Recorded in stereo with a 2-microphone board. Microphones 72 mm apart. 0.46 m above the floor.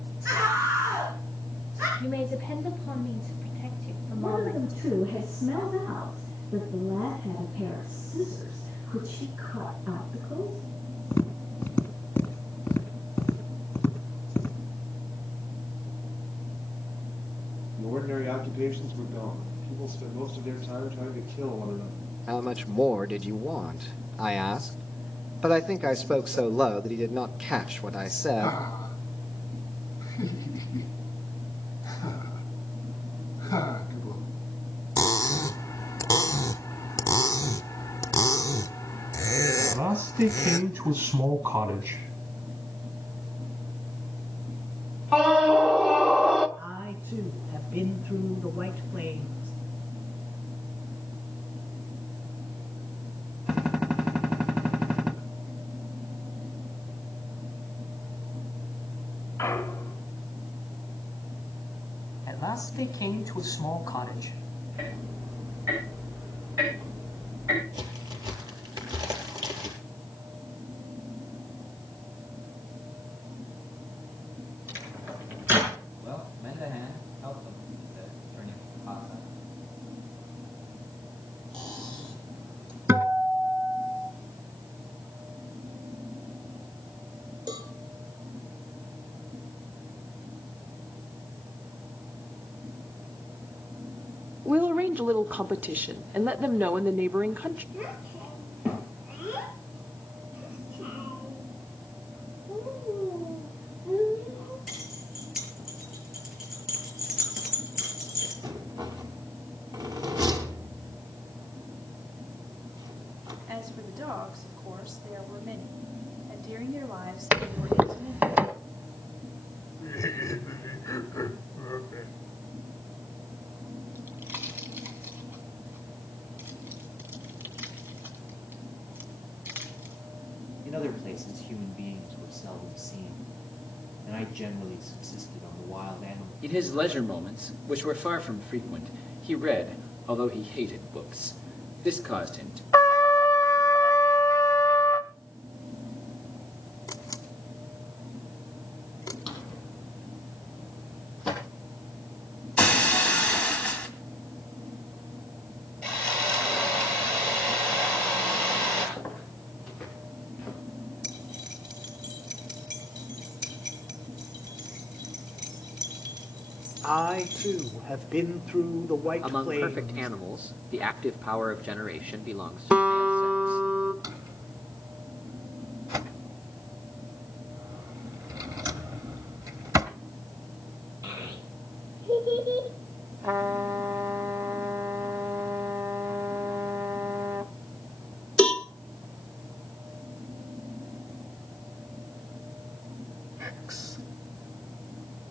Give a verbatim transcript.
You may depend upon me to protect you from all my... One of them, too, had smelled out that the lad had a pair of scissors which he cut out the clothes. The ordinary occupations were gone. People spent most of their time trying to kill one another. How much more did you want? I asked, but I think I spoke so low that he did not catch what I said. Ah. Thus they came to a small cottage. I too have been through the white flames. At last they came to a small cottage. Well, lend a hand, help them, he said, turning to Pasa. We'll arrange a little competition and let them know in the neighboring country. As for the dogs, of course, there were many, and during their lives they were intimate. In other places, human beings were seldom seen, and I generally subsisted on the wild animals. In his leisure moments, which were far from frequent, he read, although he hated books. This caused him to... I, too, have been through the white Among flames. Perfect animals, the active power of generation belongs to the male sex. X.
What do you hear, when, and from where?
0.2 s a scream: 50° right (ahead or behind), 6 m; by 1.9 s 35° right (ahead or behind), 7 m
2.0 s a woman speaking: centre (ahead or behind), 10 m
4.2 s a woman speaking: 25° right (ahead or behind), 7 m
11.1 s tapping: 30° left (ahead or behind), 1.7 m
17.8 s a man speaking: 30° right (ahead or behind), 9.5 m
22.3 s a man speaking: 10° right (ahead or behind), 0.9 m
28.4 s laughter: 50° left (ahead or behind), 4 m
35.0 s cutlery clinking: 55° left (ahead or behind), 0.6 m
39.6 s a man speaking: 50° right (ahead or behind), 2.5 m
45.1 s a scream: 10° right (ahead or behind), 1.0 m
46.6 s a man speaking: 30° right (ahead or behind), 5.5 m
53.5 s a gunshot: 10° right (ahead or behind), 1.3 m
59.4 s a clunk: 40° left (ahead or behind), 1.5 m
62.3 s a man speaking: 55° left (ahead or behind), 3.5 m
64.8 s ticking: 40° right (ahead or behind), 9 m
67.8 s a crack: 85° right, 4 m
74.7 s a microwave: 30° right (ahead or behind), 6 m
76.0 s a man speaking: 25° right (ahead or behind), 3.5 m
81.5 s cutlery clinking: 15° left (ahead or behind), 7 m
82.9 s a guitar: 45° right (ahead or behind), 1.9 m
87.5 s a cowbell: 80° right, 1.7 m
94.5 s a woman speaking: 25° right (ahead or behind), 0.8 m
97.7 s a child speaking: 20° right (ahead or behind), 6.5 m
104.7 s keys jangling: 5° right (ahead or behind), 7 m
108.4 s a rattle: 70° right (ahead or behind), 2.0 m
113.5 s a woman speaking: 70° right (ahead or behind), 3.5 m
117.3 s a toilet flushing: 25° right (ahead or behind), 1.0 m
119.8 s laughter: 50° left (ahead or behind), 1.5 m
124.0 s a pop: 30° right (ahead or behind), 2 m
130.7 s a man speaking: 10° right (ahead or behind), 9.5 m
136.4 s a man speaking: 15° right (ahead or behind), 1.4 m
142.7 s a trumpet: 55° left (ahead or behind), 0.6 m
146.9 s a camera shutter: 60° left (ahead or behind), 1.4 m
149.3 s a drawer: 10° left (ahead or behind), 4.5 m
152.6 s breaking glass: 20° left (ahead or behind), 1.7 m
155.8 s sawing: 15° left (ahead or behind), 8.5 m
159.0 s footsteps: 15° left (ahead or behind), 6 m; by 160.6 s centre (ahead or behind), 6.5 m
161.0 s keys jangling: 85° right, 5.5 m
166.8 s a man speaking: 15° right (ahead or behind), 1.2 m
169.2 s a man speaking: 20° right (ahead or behind), 0.7 m
172.7 s a guitar: 20° right (ahead or behind), 0.7 m
174.0 s a drawer: 60° right (ahead or behind), 1.0 m
181.0 s a child speaking: 55° right (ahead or behind), 8 m
183.2 s a trumpet: 45° right (ahead or behind), 0.7 m
188.4 s a cowbell: 15° left (ahead or behind), 1.2 m
193.4 s whispering: 55° right (ahead or behind), 2.5 m